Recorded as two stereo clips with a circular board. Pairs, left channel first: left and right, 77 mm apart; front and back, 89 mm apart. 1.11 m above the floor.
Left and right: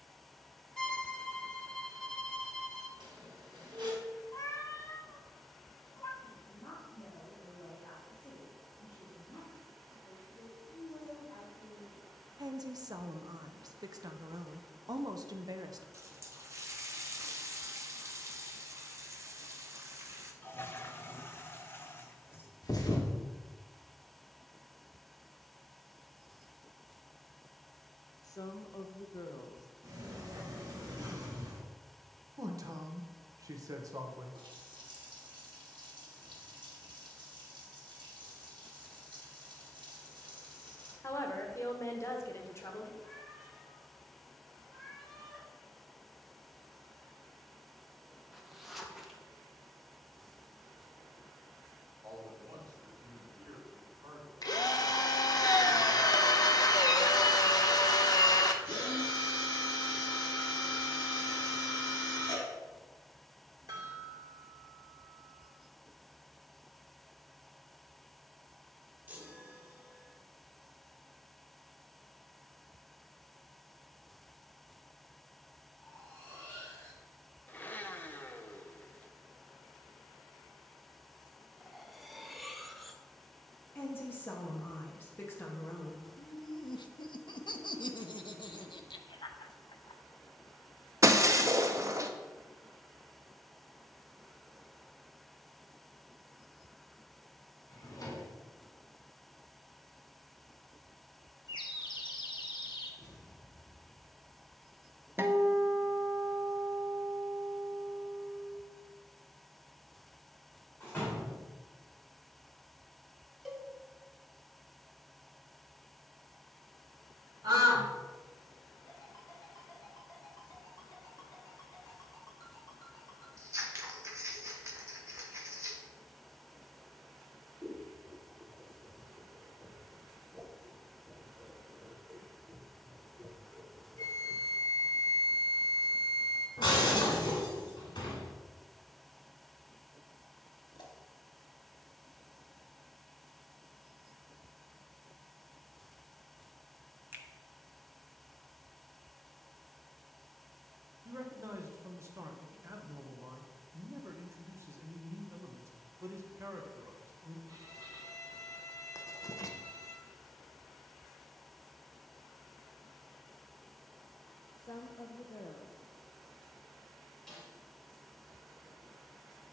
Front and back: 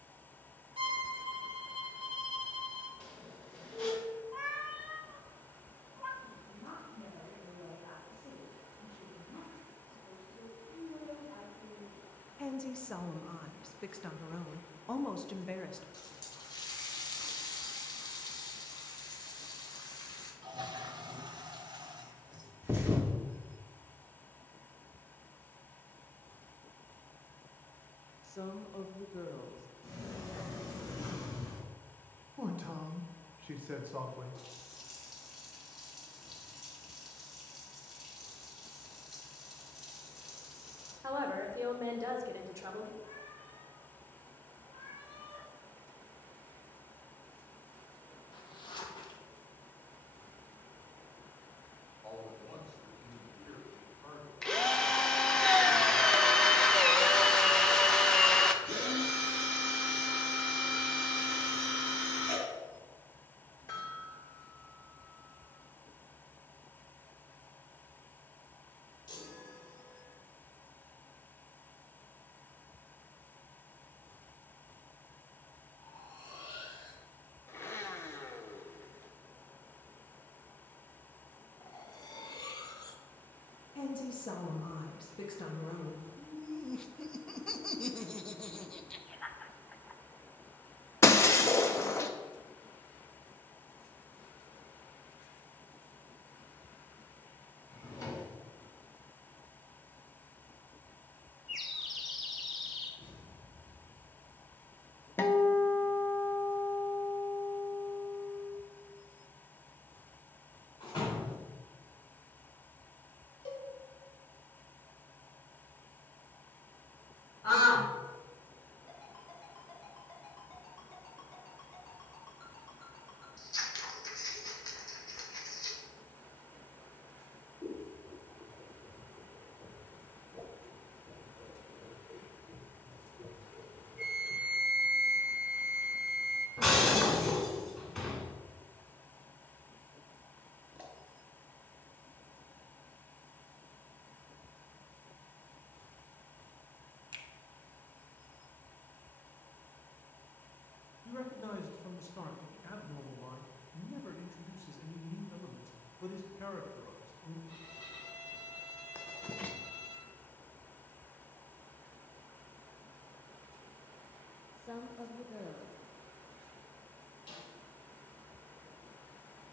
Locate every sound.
0.8 s a violin: 170° left, 0.7 m
3.0 s a squeak: 75° right, 2.5 m
4.3 s a cat meowing: 105° left, 1.2 m
6.2 s a woman speaking: 35° left, 1.8 m
12.4 s a woman speaking: 75° right, 0.6 m
15.9 s a running tap: 40° right, 0.8 m
20.4 s a toilet flushing: 150° left, 0.6 m
22.6 s a thud: 115° left, 0.9 m
28.2 s a woman speaking: 50° left, 0.7 m
29.8 s a sliding door: 50° right, 1.4 m
32.4 s a man speaking: 115° right, 0.8 m
34.4 s a running tap: 95° right, 1.5 m
41.0 s a woman speaking: 135° left, 1.0 m
43.0 s a cat meowing: 10° left, 2.5 m
48.3 s a zipper: straight ahead, 1.0 m
52.0 s a man speaking: 60° right, 2.5 m
54.4 s a drill: 80° left, 0.6 m
58.6 s a drill: 60° left, 3.5 m
63.7 s a chime: 50° right, 2.5 m
69.1 s a chime: 25° right, 1.1 m
75.8 s cutlery clinking: 25° left, 2 m
77.5 s a blender: 40° left, 0.6 m
81.6 s cutlery clinking: straight ahead, 0.6 m
83.8 s a woman speaking: 25° left, 1.2 m
86.2 s laughter: 80° left, 0.8 m
91.0 s breaking glass: 50° right, 0.6 m
97.7 s a drawer: 50° left, 1.7 m
101.5 s a bird: 90° left, 1.0 m
103.0 s an explosion: 20° left, 3.5 m
105.2 s a guitar: 50° right, 0.7 m
110.8 s a door slam: 25° left, 3 m
113.5 s a cowbell: 5° right, 1.3 m
117.4 s a scream: 55° right, 1.9 m
118.9 s a ringtone: 45° left, 2.5 m
123.4 s scissors: 40° right, 1.1 m
127.6 s scissors: 125° right, 0.7 m
134.0 s a flute: 100° left, 0.5 m
136.6 s breaking glass: 85° left, 2 m
140.8 s a pop: 105° left, 1.3 m
147.1 s a finger snap: 150° right, 0.7 m
151.1 s a man speaking: 50° right, 1.0 m
157.5 s a violin: 45° right, 2 m
158.9 s writing: 65° left, 0.6 m
164.6 s a woman speaking: 85° left, 0.5 m
167.3 s a snare drum: 5° left, 3 m